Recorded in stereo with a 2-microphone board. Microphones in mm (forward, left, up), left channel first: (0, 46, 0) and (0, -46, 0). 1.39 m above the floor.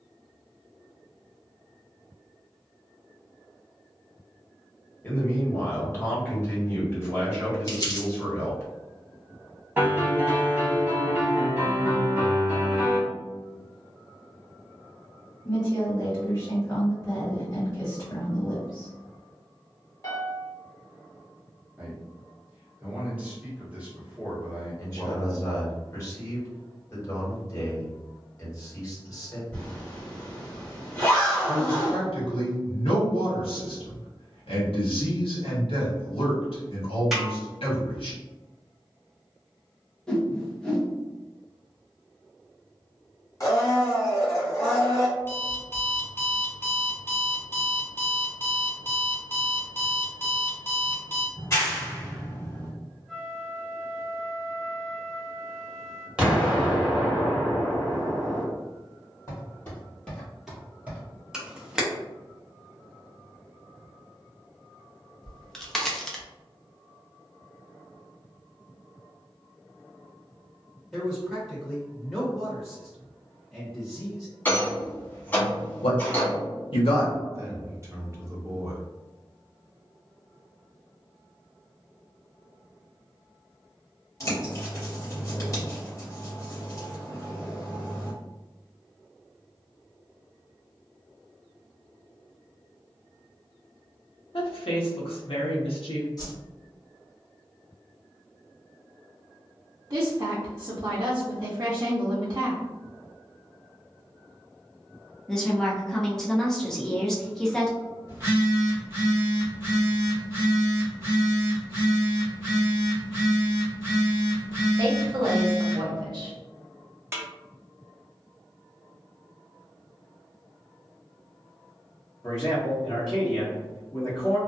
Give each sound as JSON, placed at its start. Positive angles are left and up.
{"t": 5.0, "sound": "a man speaking", "side_deg": 25, "distance_m": 1.4}
{"t": 7.7, "sound": "crumpling", "side_deg": 45, "distance_m": 1.2}
{"t": 9.8, "sound": "a piano", "side_deg": -20, "distance_m": 0.9}
{"t": 15.4, "sound": "a woman speaking", "side_deg": 40, "distance_m": 1.4}
{"t": 20.0, "sound": "a piano", "side_deg": 35, "distance_m": 1.5}
{"t": 21.8, "sound": "a man speaking", "side_deg": -15, "distance_m": 0.9}
{"t": 24.8, "sound": "a man speaking", "side_deg": 35, "distance_m": 1.5}
{"t": 29.5, "sound": "a zipper", "side_deg": 15, "distance_m": 1.5}
{"t": 31.5, "sound": "a man speaking", "side_deg": 75, "distance_m": 1.3}
{"t": 37.1, "sound": "a snare drum", "side_deg": 0, "distance_m": 1.2}
{"t": 40.1, "sound": "a whoosh", "side_deg": 10, "distance_m": 0.7}
{"t": 43.4, "sound": "a blender", "side_deg": 35, "distance_m": 0.9}
{"t": 45.2, "sound": "an alarm clock", "side_deg": 25, "distance_m": 0.6}
{"t": 51.4, "sound": "a clap", "side_deg": 30, "distance_m": 1.4}
{"t": 53.1, "sound": "a flute", "side_deg": 0, "distance_m": 0.6}
{"t": 56.2, "sound": "an explosion", "side_deg": -10, "distance_m": 1.3}
{"t": 59.3, "sound": "footsteps", "side_deg": 30, "distance_m": 1.9}
{"t": 61.3, "sound": "a camera shutter", "side_deg": -10, "distance_m": 0.6}
{"t": 65.2, "sound": "a crack", "side_deg": 5, "distance_m": 0.5}
{"t": 70.9, "sound": "a man speaking", "side_deg": 5, "distance_m": 1.0}
{"t": 74.5, "sound": "a rattle", "side_deg": 20, "distance_m": 1.1}
{"t": 75.8, "sound": "a man speaking", "side_deg": 80, "distance_m": 1.2}
{"t": 77.3, "sound": "a man speaking", "side_deg": -30, "distance_m": 0.8}
{"t": 84.2, "sound": "a bird", "side_deg": 35, "distance_m": 1.2}
{"t": 94.3, "sound": "a woman speaking", "side_deg": 85, "distance_m": 0.9}
{"t": 96.2, "sound": "a whoosh", "side_deg": 45, "distance_m": 1.1}
{"t": 99.9, "sound": "a woman speaking", "side_deg": -40, "distance_m": 0.5}
{"t": 105.3, "sound": "a woman speaking", "side_deg": 5, "distance_m": 0.7}
{"t": 108.1, "sound": "a phone buzzing", "side_deg": -25, "distance_m": 1.1}
{"t": 114.8, "sound": "a woman speaking", "side_deg": -50, "distance_m": 0.9}
{"t": 117.1, "sound": "a snare drum", "side_deg": -30, "distance_m": 0.5}
{"t": 122.2, "sound": "a man speaking", "side_deg": 25, "distance_m": 1.0}